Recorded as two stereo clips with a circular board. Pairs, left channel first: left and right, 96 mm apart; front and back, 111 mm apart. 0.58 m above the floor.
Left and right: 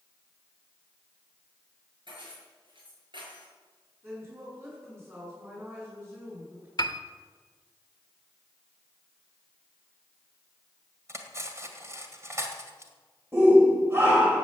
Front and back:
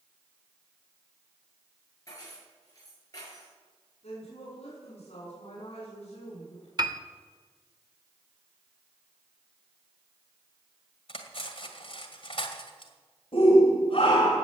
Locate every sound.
2.1 s keys jangling: 60° right, 7.5 m
4.0 s a woman speaking: 30° right, 7 m
6.8 s a piano: 130° left, 0.9 m
11.1 s cutlery clinking: 30° right, 1.9 m
13.3 s a shout: 30° right, 3 m